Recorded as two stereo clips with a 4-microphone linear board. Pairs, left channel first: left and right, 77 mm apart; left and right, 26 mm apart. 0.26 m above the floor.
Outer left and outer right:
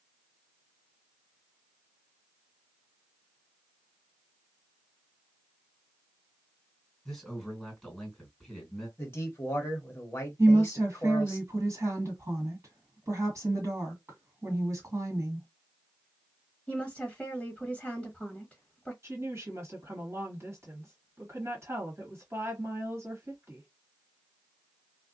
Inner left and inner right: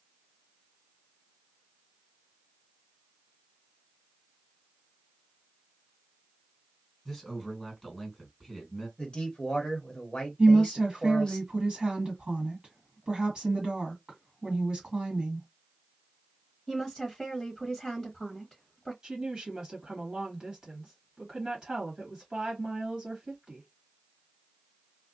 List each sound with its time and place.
7.0 s a man speaking: centre (ahead or behind), 2 m
9.0 s a man speaking: 35° left (ahead or behind), 1.1 m
10.4 s a woman speaking: 35° right (ahead or behind), 1.5 m
16.7 s a woman speaking: 15° left (ahead or behind), 1.3 m
19.0 s a woman speaking: 40° right (ahead or behind), 1.5 m